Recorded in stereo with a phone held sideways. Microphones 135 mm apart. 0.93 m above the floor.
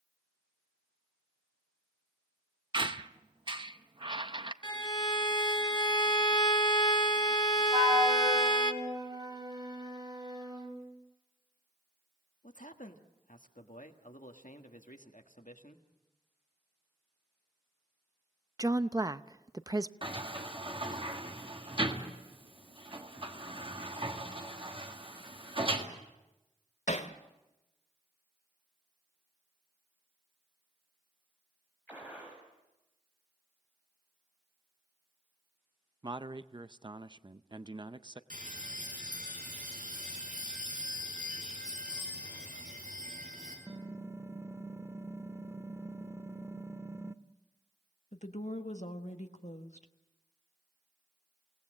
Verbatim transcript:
What's happened? Asked the boy, a little ashamed of his recent exhibition. John Black, the prisoner. Moderate your astonishment and do not accept. But the door was already closed.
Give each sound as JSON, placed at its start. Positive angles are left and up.
{"t": 2.7, "sound": "a squeak", "side_deg": -40, "distance_m": 0.6}
{"t": 4.6, "sound": "a violin", "side_deg": 30, "distance_m": 1.0}
{"t": 7.7, "sound": "a flute", "side_deg": -30, "distance_m": 4.5}
{"t": 12.4, "sound": "a man speaking", "side_deg": 75, "distance_m": 1.5}
{"t": 18.6, "sound": "a woman speaking", "side_deg": -25, "distance_m": 0.6}
{"t": 20.0, "sound": "a sliding door", "side_deg": -40, "distance_m": 1.8}
{"t": 26.9, "sound": "hammering", "side_deg": 60, "distance_m": 1.1}
{"t": 31.9, "sound": "a gunshot", "side_deg": -10, "distance_m": 7.0}
{"t": 36.0, "sound": "a man speaking", "side_deg": -35, "distance_m": 0.6}
{"t": 38.3, "sound": "a bell", "side_deg": -75, "distance_m": 6.0}
{"t": 43.7, "sound": "typing on a keyboard", "side_deg": -20, "distance_m": 0.6}
{"t": 48.1, "sound": "a woman speaking", "side_deg": 60, "distance_m": 1.2}